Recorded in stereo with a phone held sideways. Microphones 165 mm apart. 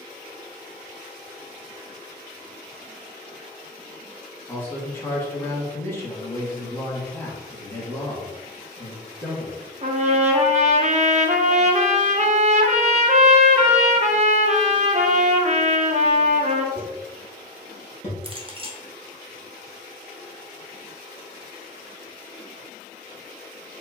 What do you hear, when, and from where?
4.5 s a man speaking: 15° left (ahead or behind), 2 m
9.8 s a trumpet: 45° right (ahead or behind), 0.9 m
16.8 s footsteps: 35° left (ahead or behind), 1.7 m; by 18.1 s 50° left (ahead or behind), 2.5 m
18.2 s a clink: 35° right (ahead or behind), 0.8 m